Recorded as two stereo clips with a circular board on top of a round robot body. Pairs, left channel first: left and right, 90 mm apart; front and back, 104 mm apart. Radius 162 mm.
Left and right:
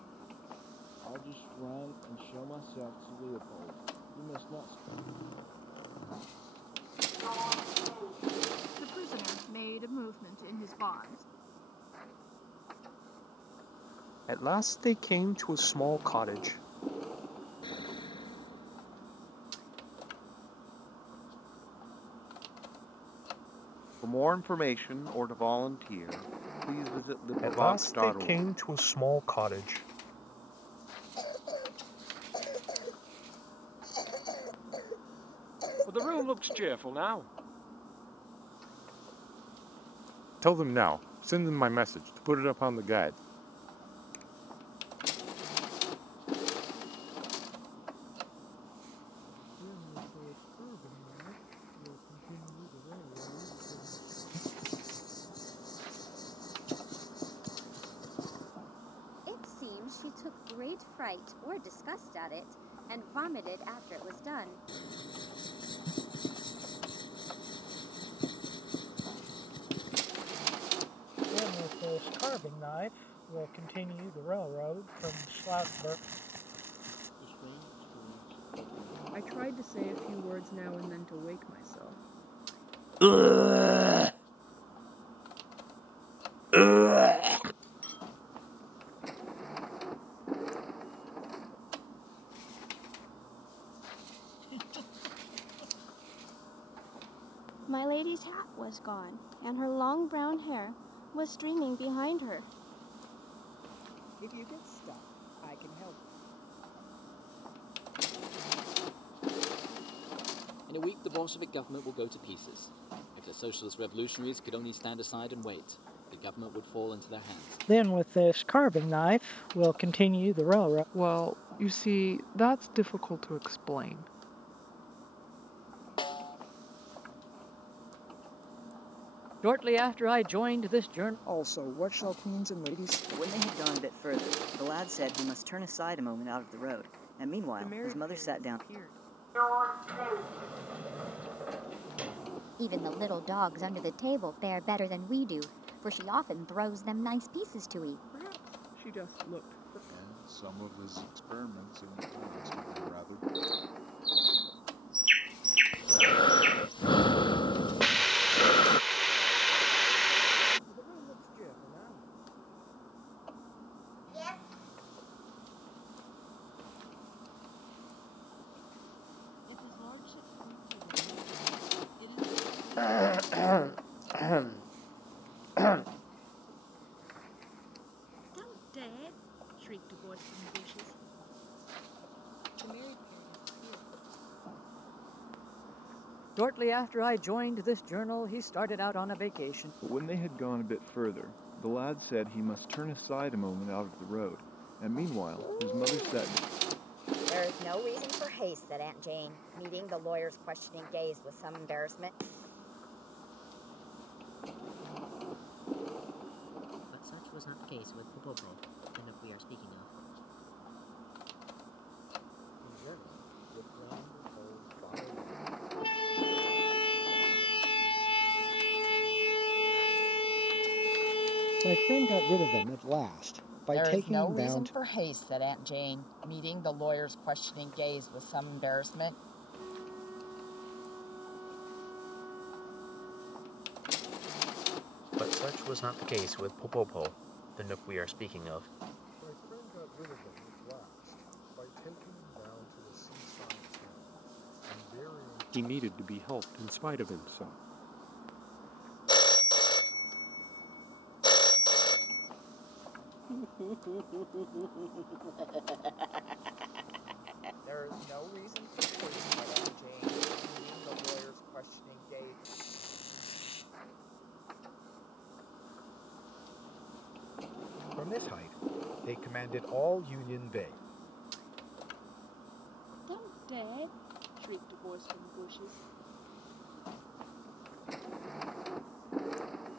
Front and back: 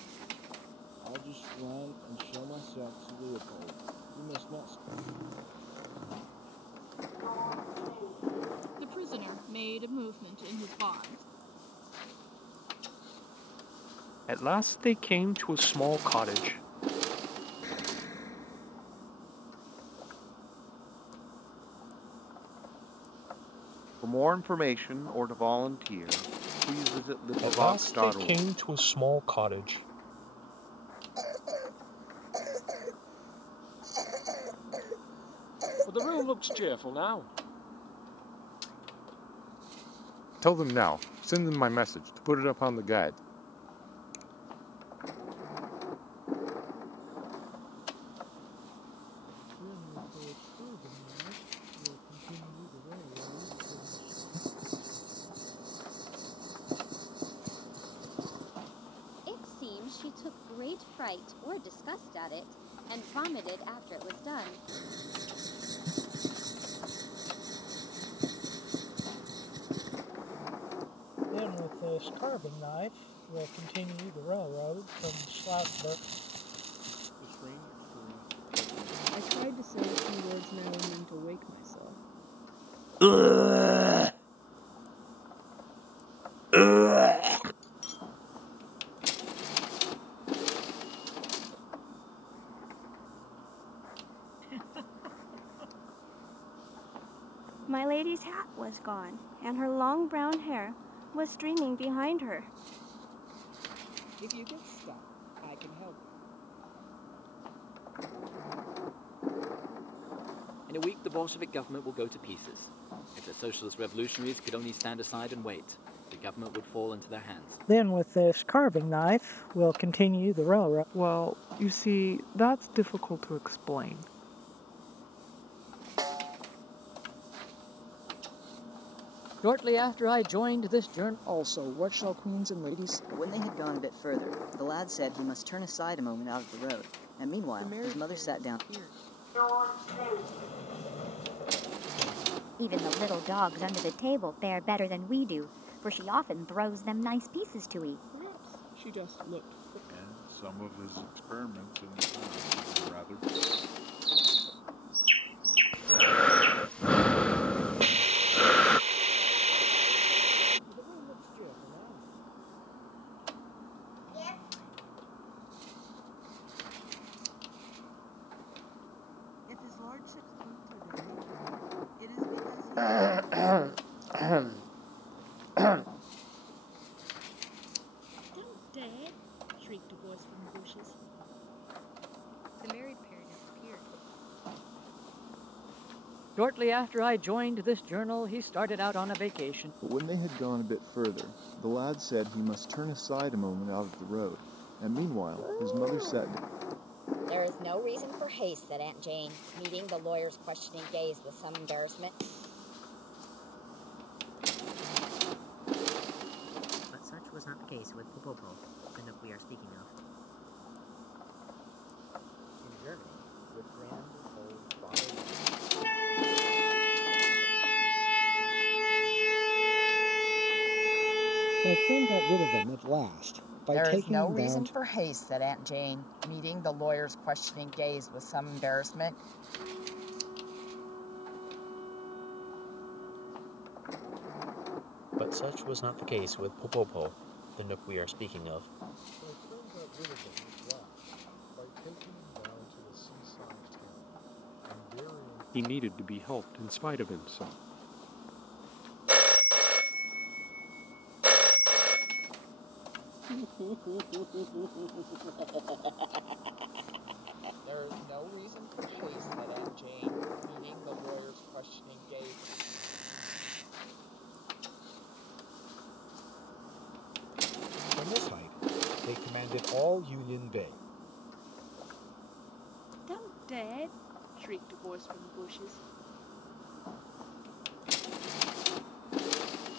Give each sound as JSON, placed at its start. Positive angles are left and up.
{"t": 1.0, "sound": "a man speaking", "azimuth_deg": 165}
{"t": 4.9, "sound": "dripping", "azimuth_deg": 125}
{"t": 7.2, "sound": "a sliding door", "azimuth_deg": 0}
{"t": 8.8, "sound": "a woman speaking", "azimuth_deg": 150}
{"t": 14.3, "sound": "a man speaking", "azimuth_deg": 70}
{"t": 17.6, "sound": "an explosion", "azimuth_deg": 60}
{"t": 24.0, "sound": "a man speaking", "azimuth_deg": 130}
{"t": 27.4, "sound": "a man speaking", "azimuth_deg": 150}
{"t": 31.2, "sound": "a cough", "azimuth_deg": 125}
{"t": 35.9, "sound": "a man speaking", "azimuth_deg": -20}
{"t": 40.4, "sound": "a man speaking", "azimuth_deg": -45}
{"t": 44.1, "sound": "a finger snap", "azimuth_deg": 20}
{"t": 49.6, "sound": "a man speaking", "azimuth_deg": 135}
{"t": 53.2, "sound": "scissors", "azimuth_deg": 135}
{"t": 59.3, "sound": "a woman speaking", "azimuth_deg": -40}
{"t": 64.7, "sound": "scissors", "azimuth_deg": 125}
{"t": 71.3, "sound": "a man speaking", "azimuth_deg": 20}
{"t": 75.0, "sound": "crumpling", "azimuth_deg": -155}
{"t": 77.2, "sound": "a man speaking", "azimuth_deg": 115}
{"t": 79.1, "sound": "a woman speaking", "azimuth_deg": -175}
{"t": 83.0, "sound": "a scream", "azimuth_deg": -135}
{"t": 87.6, "sound": "cutlery clinking", "azimuth_deg": 20}
{"t": 94.4, "sound": "a giggle", "azimuth_deg": 105}
{"t": 97.7, "sound": "a woman speaking", "azimuth_deg": 115}
{"t": 104.2, "sound": "a woman speaking", "azimuth_deg": 150}
{"t": 110.7, "sound": "a man speaking", "azimuth_deg": 75}
{"t": 117.7, "sound": "a man speaking", "azimuth_deg": 30}
{"t": 120.9, "sound": "a woman speaking", "azimuth_deg": 35}
{"t": 126.0, "sound": "a snare drum", "azimuth_deg": 125}
{"t": 129.4, "sound": "a man speaking", "azimuth_deg": -20}
{"t": 131.3, "sound": "a woman speaking", "azimuth_deg": 135}
{"t": 133.1, "sound": "a man speaking", "azimuth_deg": -40}
{"t": 137.6, "sound": "a woman speaking", "azimuth_deg": 145}
{"t": 139.3, "sound": "a sliding door", "azimuth_deg": -15}
{"t": 142.6, "sound": "a woman speaking", "azimuth_deg": -120}
{"t": 148.1, "sound": "a woman speaking", "azimuth_deg": 160}
{"t": 149.9, "sound": "a man speaking", "azimuth_deg": -115}
{"t": 153.3, "sound": "a bird", "azimuth_deg": -170}
{"t": 155.7, "sound": "breathing", "azimuth_deg": 80}
{"t": 157.8, "sound": "a hiss", "azimuth_deg": 180}
{"t": 160.7, "sound": "a man speaking", "azimuth_deg": 155}
{"t": 164.1, "sound": "a child speaking", "azimuth_deg": 5}
{"t": 169.5, "sound": "a woman speaking", "azimuth_deg": 120}
{"t": 172.8, "sound": "a cough", "azimuth_deg": 135}
{"t": 178.3, "sound": "a woman speaking", "azimuth_deg": 180}
{"t": 182.6, "sound": "a woman speaking", "azimuth_deg": 95}
{"t": 186.4, "sound": "a man speaking", "azimuth_deg": 120}
{"t": 189.8, "sound": "a man speaking", "azimuth_deg": 155}
{"t": 195.4, "sound": "a cat meowing", "azimuth_deg": 105}
{"t": 197.3, "sound": "a woman speaking", "azimuth_deg": -155}
{"t": 202.2, "sound": "a snare drum", "azimuth_deg": -160}
{"t": 206.9, "sound": "a man speaking", "azimuth_deg": 65}
{"t": 212.6, "sound": "a man speaking", "azimuth_deg": 110}
{"t": 215.8, "sound": "a siren", "azimuth_deg": 70}
{"t": 221.6, "sound": "a man speaking", "azimuth_deg": 180}
{"t": 223.7, "sound": "a woman speaking", "azimuth_deg": 60}
{"t": 229.5, "sound": "a flute", "azimuth_deg": -160}
{"t": 235.2, "sound": "a man speaking", "azimuth_deg": -170}
{"t": 239.2, "sound": "a man speaking", "azimuth_deg": 35}
{"t": 245.5, "sound": "a man speaking", "azimuth_deg": -65}
{"t": 249.1, "sound": "a phone ringing", "azimuth_deg": 105}
{"t": 253.3, "sound": "laughter", "azimuth_deg": -170}
{"t": 257.6, "sound": "a woman speaking", "azimuth_deg": 150}
{"t": 262.4, "sound": "a squeak", "azimuth_deg": 100}
{"t": 268.0, "sound": "a man speaking", "azimuth_deg": 165}
{"t": 273.1, "sound": "a woman speaking", "azimuth_deg": -100}